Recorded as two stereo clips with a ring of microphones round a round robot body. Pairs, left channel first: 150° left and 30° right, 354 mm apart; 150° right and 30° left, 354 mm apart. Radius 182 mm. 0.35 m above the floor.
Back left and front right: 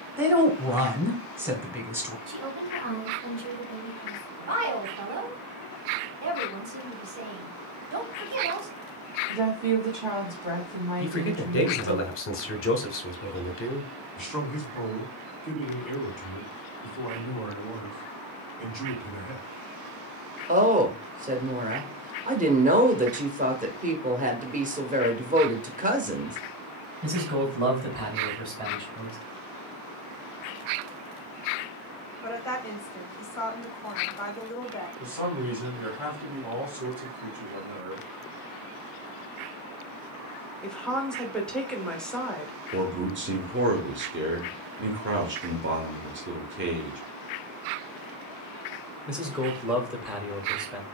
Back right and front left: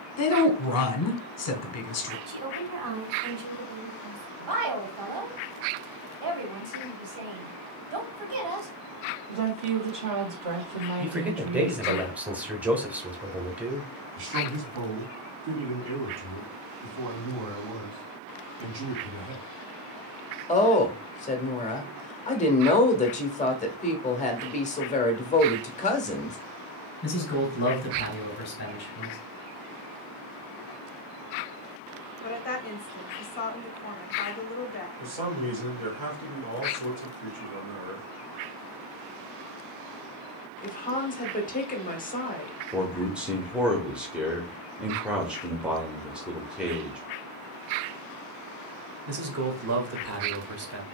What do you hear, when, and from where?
0.2 s a woman speaking: 110° right, 1.5 m
2.3 s a woman speaking: 20° left, 1.5 m
4.4 s a woman speaking: 15° left, 2 m
9.3 s a woman speaking: 55° left, 2.5 m
11.0 s a man speaking: 115° left, 1.1 m
14.2 s a man speaking: 60° left, 3.5 m
20.5 s a woman speaking: 90° right, 1.1 m
27.0 s a man speaking: 90° right, 2.5 m
32.2 s a woman speaking: 140° right, 1.0 m
35.0 s a man speaking: 55° left, 2.5 m
40.6 s a woman speaking: 125° right, 1.1 m
42.7 s a man speaking: 55° right, 1.2 m
49.1 s a man speaking: 55° left, 1.4 m